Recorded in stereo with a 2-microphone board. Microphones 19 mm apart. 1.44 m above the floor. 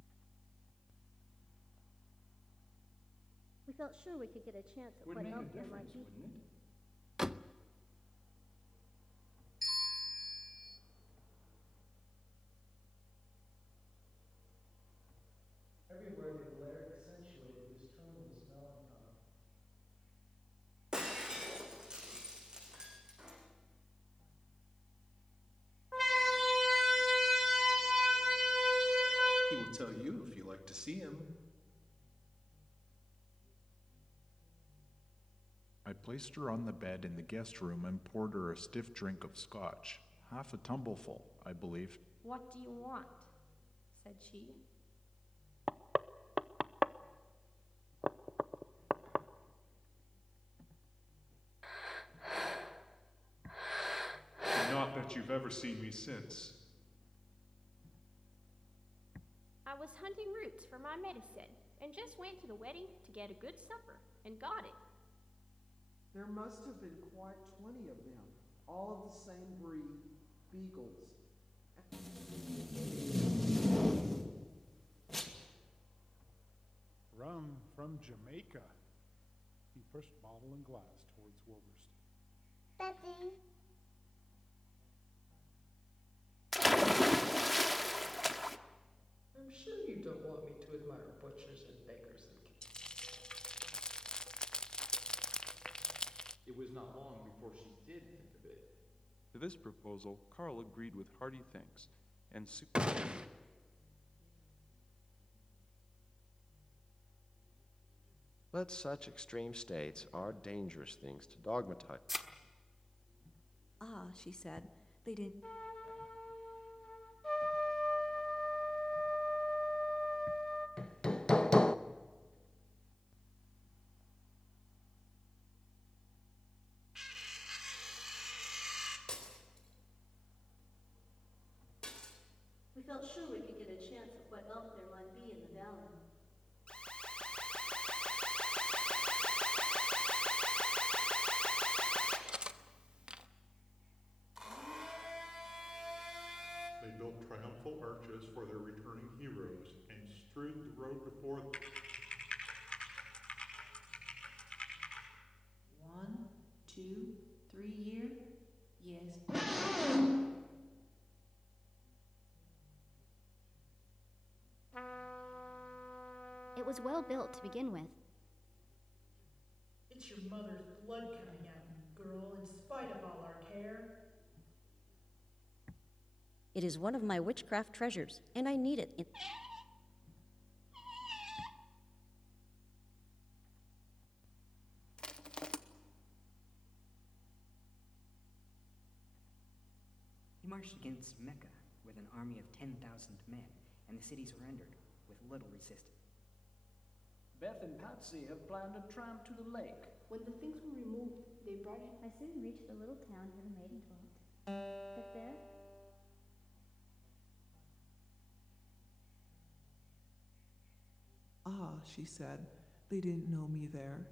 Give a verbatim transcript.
We felt sure we could get a chance at what Elfman might be. Wouldn't it? Everywhere the glare accentuated his tone was melancholy. He will tell you if you like to see him. I placed her on the bed in the guest room and poured her a stiff drink of scotch. Half a tumbleful, I believe. What do you want? Said she. Not that you've ever seen me since. I was hunting roots for my medicine, and just went to the wedding to get a good supper, and got it. There must have been quite twenty of them, all of the same breed, beagles. Rum from Jamaica. He pushed bottle and glass towards Wolverstone. Daddy. I'm sure you don't want me to admire butchers and bakers and It was not long before she did think of it. To this proposal, Carl agreed with hearty thanks, and Sue... But such extreme states are dangerous things to dogmatize. Ah, she said, they did... We felt sure we could get a chance at what else there might be in the valley. They built triumphal arches for their returning heroes and strewed the road before them. One, two, three years? Yes. It was well built to begin with. It's your mother's blood coming out, you girl, in spite of all our care. It is one of my witchcraft treasures, and I need it in... He marched against Mecca with an army of ten thousand men, and the city surrendered with little resistance. Beth and Patsy have planned a tramp to the lake. When the things were removed, they brought it. I soon reached the little town where the maiden dwelt. But there... Ah, she said, they didn't know me there.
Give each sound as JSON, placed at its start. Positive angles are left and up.
{"t": 3.7, "sound": "a woman speaking", "side_deg": -55, "distance_m": 0.8}
{"t": 5.0, "sound": "a man speaking", "side_deg": 30, "distance_m": 4.0}
{"t": 7.2, "sound": "a door slam", "side_deg": -15, "distance_m": 0.6}
{"t": 9.6, "sound": "a bell", "side_deg": 10, "distance_m": 1.0}
{"t": 15.9, "sound": "a man speaking", "side_deg": -65, "distance_m": 8.0}
{"t": 20.9, "sound": "breaking glass", "side_deg": -35, "distance_m": 5.5}
{"t": 25.9, "sound": "a siren", "side_deg": 0, "distance_m": 3.5}
{"t": 29.5, "sound": "a man speaking", "side_deg": -40, "distance_m": 3.0}
{"t": 35.9, "sound": "a man speaking", "side_deg": 35, "distance_m": 1.1}
{"t": 42.2, "sound": "a woman speaking", "side_deg": 85, "distance_m": 1.5}
{"t": 45.7, "sound": "knocking", "side_deg": -20, "distance_m": 0.5}
{"t": 51.6, "sound": "breathing", "side_deg": -10, "distance_m": 0.8}
{"t": 54.5, "sound": "a man speaking", "side_deg": 45, "distance_m": 3.0}
{"t": 59.7, "sound": "a woman speaking", "side_deg": -85, "distance_m": 1.6}
{"t": 66.1, "sound": "a woman speaking", "side_deg": -20, "distance_m": 2.5}
{"t": 71.9, "sound": "tape being pulled", "side_deg": 10, "distance_m": 2.5}
{"t": 77.1, "sound": "a man speaking", "side_deg": -45, "distance_m": 1.1}
{"t": 82.8, "sound": "a child speaking", "side_deg": 35, "distance_m": 0.8}
{"t": 86.5, "sound": "a splash", "side_deg": 5, "distance_m": 1.1}
{"t": 89.3, "sound": "a woman speaking", "side_deg": -55, "distance_m": 7.5}
{"t": 92.6, "sound": "frying", "side_deg": 45, "distance_m": 0.6}
{"t": 96.5, "sound": "a man speaking", "side_deg": -70, "distance_m": 3.0}
{"t": 99.3, "sound": "a man speaking", "side_deg": 70, "distance_m": 0.8}
{"t": 102.8, "sound": "a gunshot", "side_deg": -55, "distance_m": 1.2}
{"t": 108.5, "sound": "a man speaking", "side_deg": 45, "distance_m": 1.0}
{"t": 112.1, "sound": "a thud", "side_deg": -5, "distance_m": 1.3}
{"t": 113.8, "sound": "a woman speaking", "side_deg": 35, "distance_m": 1.4}
{"t": 115.4, "sound": "a trumpet", "side_deg": 65, "distance_m": 4.0}
{"t": 117.2, "sound": "a trumpet", "side_deg": 25, "distance_m": 3.0}
{"t": 120.8, "sound": "hammering", "side_deg": 50, "distance_m": 0.8}
{"t": 127.0, "sound": "cutlery clinking", "side_deg": -20, "distance_m": 2.5}
{"t": 129.1, "sound": "breaking glass", "side_deg": 40, "distance_m": 4.0}
{"t": 132.8, "sound": "a woman speaking", "side_deg": 80, "distance_m": 5.5}
{"t": 136.7, "sound": "an alarm", "side_deg": 60, "distance_m": 2.0}
{"t": 142.3, "sound": "cutlery clinking", "side_deg": -50, "distance_m": 1.0}
{"t": 144.3, "sound": "a blender", "side_deg": -25, "distance_m": 7.5}
{"t": 146.8, "sound": "a man speaking", "side_deg": -25, "distance_m": 5.0}
{"t": 151.5, "sound": "typing on a keyboard", "side_deg": 65, "distance_m": 6.0}
{"t": 155.7, "sound": "a woman speaking", "side_deg": -15, "distance_m": 4.0}
{"t": 159.3, "sound": "a scream", "side_deg": -10, "distance_m": 2.5}
{"t": 164.7, "sound": "a trumpet", "side_deg": 70, "distance_m": 2.5}
{"t": 166.6, "sound": "a woman speaking", "side_deg": -25, "distance_m": 0.7}
{"t": 169.9, "sound": "a woman speaking", "side_deg": -40, "distance_m": 8.0}
{"t": 176.6, "sound": "a woman speaking", "side_deg": 25, "distance_m": 0.5}
{"t": 179.1, "sound": "a squeak", "side_deg": -20, "distance_m": 0.9}
{"t": 185.0, "sound": "crushing", "side_deg": 45, "distance_m": 0.9}
{"t": 190.4, "sound": "a man speaking", "side_deg": 85, "distance_m": 2.0}
{"t": 197.3, "sound": "a man speaking", "side_deg": 55, "distance_m": 3.0}
{"t": 200.1, "sound": "a woman speaking", "side_deg": -80, "distance_m": 4.5}
{"t": 202.0, "sound": "a woman speaking", "side_deg": 40, "distance_m": 2.5}
{"t": 204.5, "sound": "a guitar", "side_deg": 20, "distance_m": 1.9}
{"t": 211.4, "sound": "a woman speaking", "side_deg": -5, "distance_m": 1.1}